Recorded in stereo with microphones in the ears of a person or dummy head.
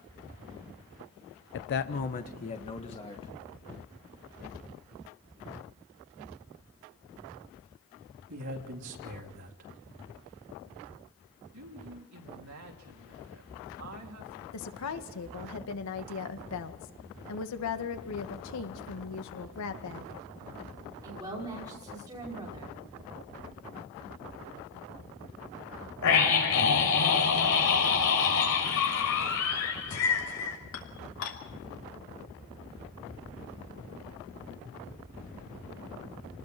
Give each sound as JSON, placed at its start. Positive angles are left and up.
{"t": 1.5, "sound": "a man speaking", "side_deg": 60, "distance_m": 0.8}
{"t": 8.3, "sound": "a man speaking", "side_deg": -60, "distance_m": 2.5}
{"t": 11.5, "sound": "a woman speaking", "side_deg": -80, "distance_m": 3.0}
{"t": 14.5, "sound": "a woman speaking", "side_deg": 75, "distance_m": 1.9}
{"t": 21.0, "sound": "a woman speaking", "side_deg": -20, "distance_m": 6.0}
{"t": 26.0, "sound": "a scream", "side_deg": 75, "distance_m": 7.0}
{"t": 30.7, "sound": "dishes clattering", "side_deg": 75, "distance_m": 3.0}